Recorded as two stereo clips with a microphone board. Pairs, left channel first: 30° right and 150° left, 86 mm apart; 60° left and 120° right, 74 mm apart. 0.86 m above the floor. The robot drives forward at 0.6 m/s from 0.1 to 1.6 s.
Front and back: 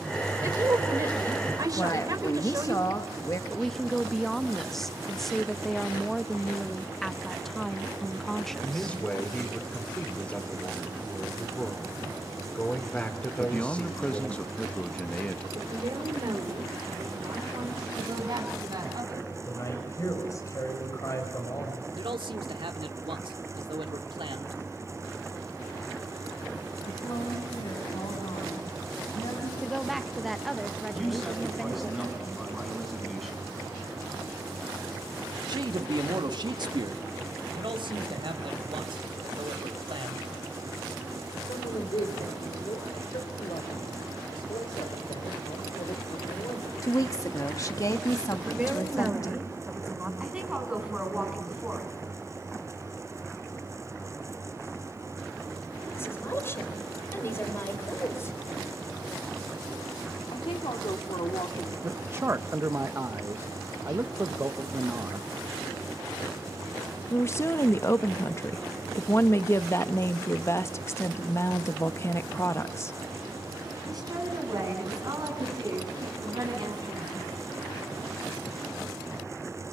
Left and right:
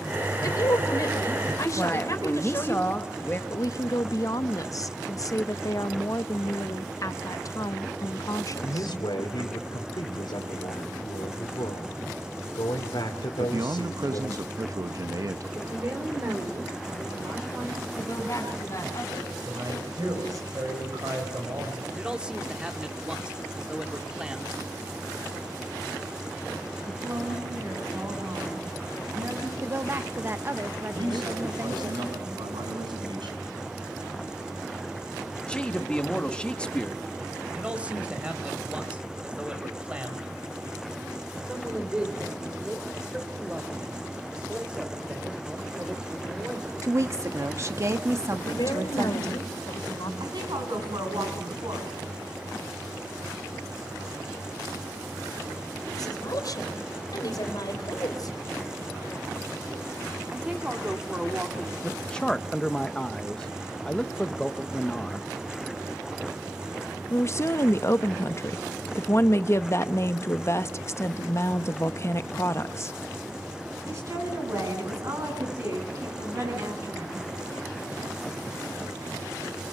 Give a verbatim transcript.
Well, when he saw where we can go beyond this and say that they are more than merely, at that time, unconscious. In his way, he would completely understand the world. Going back to those beyond the presence of heterogeneity. It all seems to happen at once, as though it were planned. To go back to that other revolution adventure. Shade of the immortal Shakespeare. It all seems to happen at once, as though it were planned. Two weeks ago, she gave me something to reflect on. I think I'll go for a walk in the forest. This is bullshit. And these are my clothes. I think I'll go for a walk in the forest. With the chart under my eyes, I looked for the Gulf of Mannar. We were soon in the open country, if one may give that name to a vast extent of mounds of volcanic products. I started away, and it's all I could do. I'm running after him.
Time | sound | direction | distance
0.4 | a woman speaking | 95° left | 4 m
1.8 | a woman speaking | 10° left | 1.3 m
3.5 | a woman speaking | 55° left | 0.6 m
8.6 | a man speaking | 45° left | 2.5 m
13.4 | a man speaking | 100° right | 0.7 m
15.6 | a woman speaking | 175° right | 3 m
18.0 | a woman speaking | 110° left | 5.5 m
19.3 | a man speaking | 80° right | 5.5 m
21.9 | a man speaking | 165° left | 2 m
26.9 | a woman speaking | 65° right | 5.5 m
29.6 | a woman speaking | 120° right | 0.6 m
30.9 | a man speaking | 120° right | 6 m
35.5 | a man speaking | 135° left | 1.5 m
37.5 | a man speaking | 165° left | 3.5 m
41.5 | a man speaking | 45° right | 2.5 m
46.8 | a woman speaking | 75° right | 1.3 m
48.3 | a woman speaking | 75° left | 3.5 m
50.2 | a woman speaking | 135° right | 6.5 m
56.0 | a woman speaking | 30° left | 3.5 m
60.3 | a woman speaking | 45° right | 1.7 m
61.8 | a man speaking | 130° left | 0.8 m
67.1 | a woman speaking | 20° left | 0.8 m
73.9 | a woman speaking | 165° right | 10 m